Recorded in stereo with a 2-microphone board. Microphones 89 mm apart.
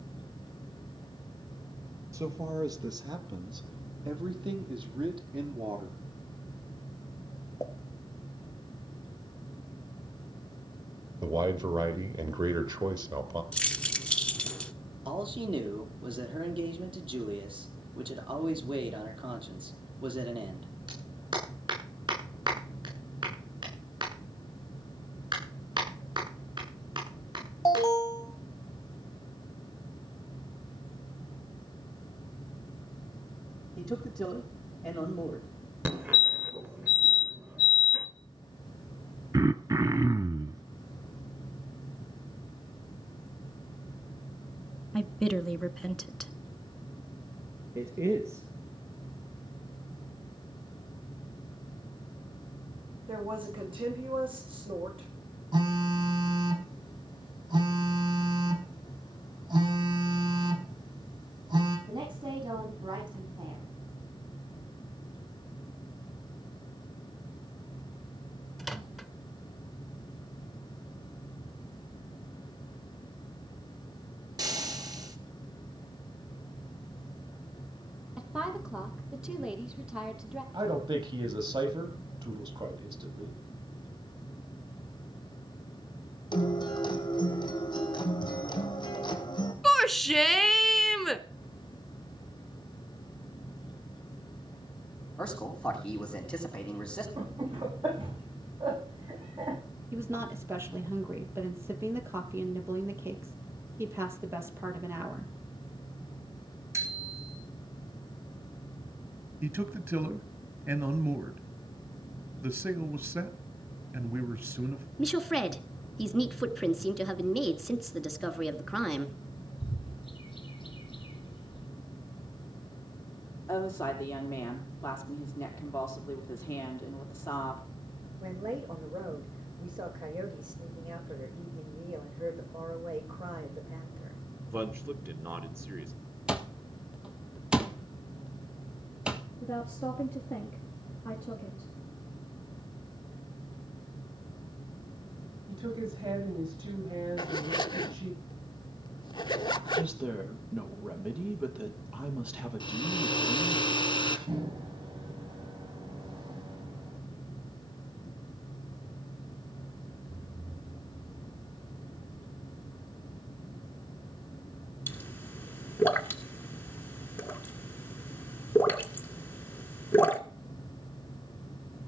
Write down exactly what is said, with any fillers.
So far as this happens, everything is writ in water. The wide variety and greater choice now possible. All she knew was that her engagement to Julius, which had always weighed on her conscience, was at an end. He took the tiller and unmoored. I bitterly repented. It is. There was a continuous snort. The next day dawned bright and fair. At five o'clock, the two ladies retired to dress. I don't think he is a cipher, Toodles cried instantly. For shame! Erskine thought he was anticipating resistance. He was not especially hungry, but in sipping the coffee and nibbling the cakes, he passed the best part of an hour. He took the tiller and unmoored. The sail was set, and we were soon afloat. Monsieur Fred, these neat footprints seem to have been made since the discovery of the crime. Oh, sighed the young man, clasping his neck convulsively with his hand and with a sob. When late on the road, we saw coyotes sneaking out for their evening meal and heard the faraway cry of the panther. Von Schlichten nodded seriously. Without stopping to think, I took it. He took his head in his two hands and rubbed his cheek. Is there no remedy but that I must have a deal with him?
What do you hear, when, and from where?
2.1 s a man speaking: 35° right (ahead or behind), 2.5 m; by 6.0 s 75° right (ahead or behind), 5 m
7.6 s a pop: 35° left (ahead or behind), 0.9 m
11.2 s a man speaking: 55° right (ahead or behind), 2 m
13.5 s keys jangling: 10° left (ahead or behind), 0.7 m
15.1 s a man speaking: 70° right (ahead or behind), 4 m
20.9 s a clap: 65° right (ahead or behind), 8.5 m
27.6 s an alarm: 35° left (ahead or behind), 5 m
33.8 s a man speaking: 10° left (ahead or behind), 6 m
35.9 s a fire alarm: 25° right (ahead or behind), 2 m
39.3 s throat clearing: 40° right (ahead or behind), 0.9 m
44.9 s a woman speaking: 5° left (ahead or behind), 1.0 m
47.8 s a man speaking: 35° right (ahead or behind), 2 m
53.1 s a woman speaking: 75° right (ahead or behind), 7.5 m
55.5 s a phone buzzing: 65° right (ahead or behind), 5 m
61.9 s a woman speaking: 65° right (ahead or behind), 6.5 m
68.6 s a microwave: centre (ahead or behind), 1.0 m
74.4 s frying: 50° right (ahead or behind), 2.5 m
78.2 s a woman speaking: 10° right (ahead or behind), 4.5 m
80.5 s a man speaking: 65° right (ahead or behind), 4.5 m
86.3 s a guitar: 55° left (ahead or behind), 3.5 m
89.6 s a shout: centre (ahead or behind), 1.0 m
95.2 s a man speaking: 10° left (ahead or behind), 6.5 m
97.2 s laughter: 75° right (ahead or behind), 8.5 m
99.9 s a woman speaking: 30° right (ahead or behind), 3.5 m
106.7 s a bicycle bell: 35° right (ahead or behind), 5 m
109.4 s a man speaking: 25° right (ahead or behind), 1.5 m
115.0 s a woman speaking: centre (ahead or behind), 1.6 m
119.6 s a bird: 70° left (ahead or behind), 3 m
123.5 s a woman speaking: 30° left (ahead or behind), 5 m
128.2 s a woman speaking: 60° right (ahead or behind), 6.5 m
134.5 s a man speaking: 30° right (ahead or behind), 1.8 m
136.3 s an alarm clock: 10° right (ahead or behind), 1.5 m
139.4 s a woman speaking: 20° left (ahead or behind), 2.5 m
145.5 s a woman speaking: 70° right (ahead or behind), 8 m
147.2 s a zipper: 60° left (ahead or behind), 0.6 m
149.8 s a woman speaking: 15° right (ahead or behind), 3.5 m
152.6 s a hair dryer: 65° left (ahead or behind), 1.4 m
154.3 s a microwave: 70° right (ahead or behind), 6.5 m
160.1 s an explosion: 75° right (ahead or behind), 6.5 m
164.9 s a pop: 20° left (ahead or behind), 1.8 m